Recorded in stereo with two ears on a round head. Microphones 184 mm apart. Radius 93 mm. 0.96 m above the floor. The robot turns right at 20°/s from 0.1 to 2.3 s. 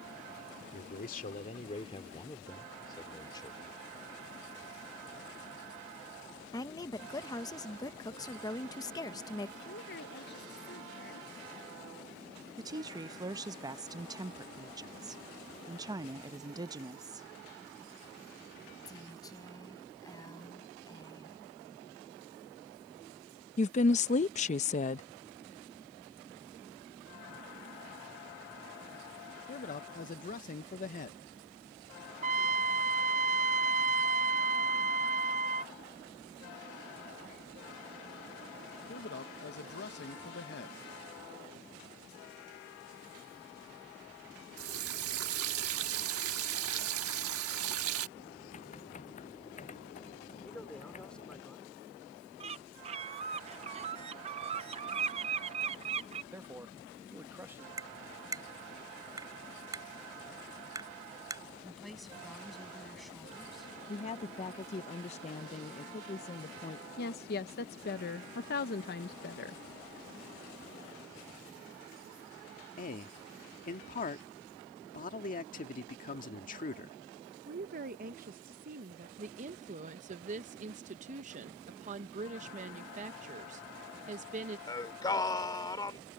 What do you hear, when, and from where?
0.7 s a man speaking: 130° left; by 3.8 s 160° left
6.5 s a woman speaking: 20° left (ahead or behind)
9.7 s a woman speaking: 55° left (ahead or behind)
12.6 s a woman speaking: 20° right (ahead or behind)
18.9 s a woman speaking: 20° left (ahead or behind)
23.6 s a woman speaking: 35° left (ahead or behind)
29.5 s a man speaking: 40° left (ahead or behind)
32.2 s a trumpet: 35° right (ahead or behind)
38.9 s a man speaking: 55° left (ahead or behind)
44.6 s a running tap: 80° right
48.2 s typing on a keyboard: 35° left (ahead or behind)
50.4 s a man speaking: 5° left (ahead or behind)
52.4 s a bird: 30° right (ahead or behind)
56.3 s a man speaking: 10° right (ahead or behind)
57.8 s tapping: 15° right (ahead or behind)
61.6 s a woman speaking: centre (ahead or behind)
63.9 s a woman speaking: 30° left (ahead or behind)
67.0 s a woman speaking: 50° left (ahead or behind)
72.8 s a man speaking: 40° left (ahead or behind)
77.5 s a woman speaking: 45° right (ahead or behind)
79.2 s a woman speaking: 40° right (ahead or behind)
84.7 s singing: 20° left (ahead or behind)